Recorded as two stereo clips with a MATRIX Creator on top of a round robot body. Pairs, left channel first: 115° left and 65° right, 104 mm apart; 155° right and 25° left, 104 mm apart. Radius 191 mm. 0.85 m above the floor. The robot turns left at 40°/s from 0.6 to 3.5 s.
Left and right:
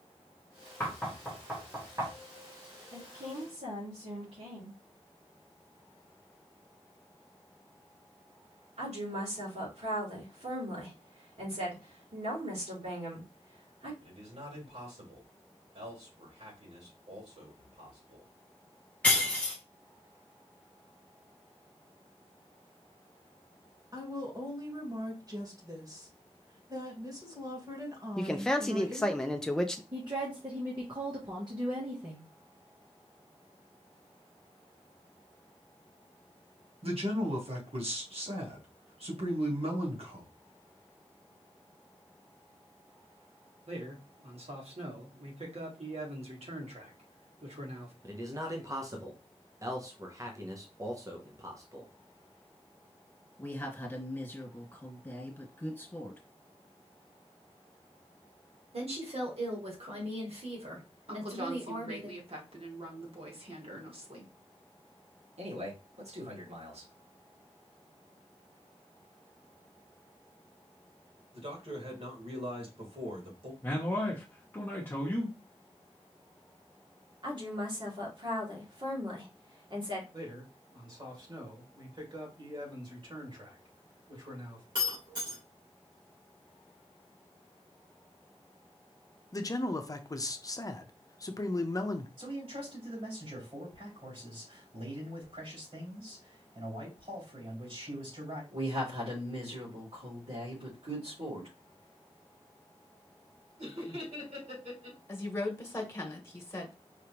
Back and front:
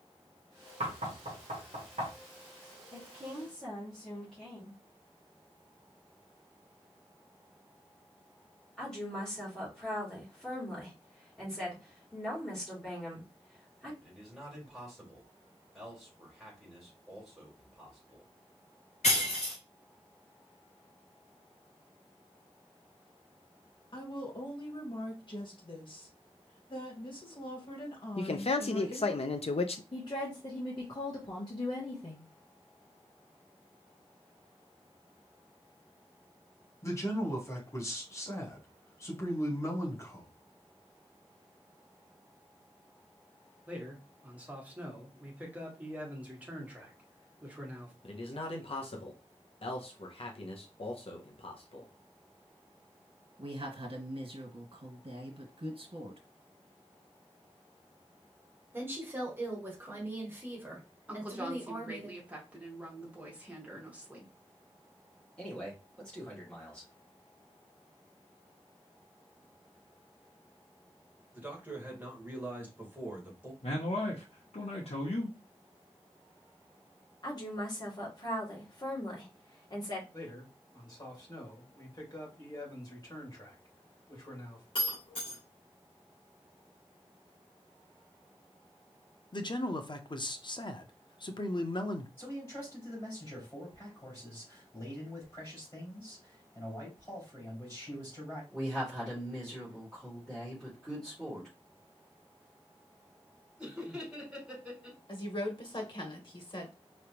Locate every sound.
0.8 s knocking: 40° left, 1.6 m; by 2.2 s 15° right, 1.6 m
2.9 s a woman speaking: 50° right, 2.5 m; by 4.8 s 70° right, 2.5 m
8.8 s a woman speaking: 75° right, 3.5 m
14.0 s a man speaking: 65° right, 3.5 m
19.0 s breaking glass: 170° right, 0.6 m
23.9 s a woman speaking: 120° right, 2 m
28.2 s a man speaking: 165° right, 0.6 m
29.9 s a woman speaking: 115° right, 1.4 m
36.8 s a man speaking: 95° right, 1.8 m
43.7 s a man speaking: 55° right, 1.8 m
48.0 s a man speaking: 130° right, 1.0 m
53.4 s a man speaking: 45° left, 1.7 m
58.7 s a woman speaking: 50° right, 2.0 m
61.1 s a woman speaking: 55° right, 2 m
65.4 s a man speaking: 75° right, 2.5 m
71.3 s a man speaking: 50° right, 2 m
73.6 s a man speaking: straight behind, 1.2 m
77.2 s a woman speaking: 110° right, 2 m
80.1 s a man speaking: 110° right, 2.5 m
84.8 s breaking glass: 115° right, 2 m
89.3 s a man speaking: 165° left, 0.9 m
92.2 s a man speaking: 95° right, 4 m
98.5 s a man speaking: 75° right, 2.5 m
103.6 s laughter: 60° right, 3 m
105.1 s a woman speaking: 175° left, 1.7 m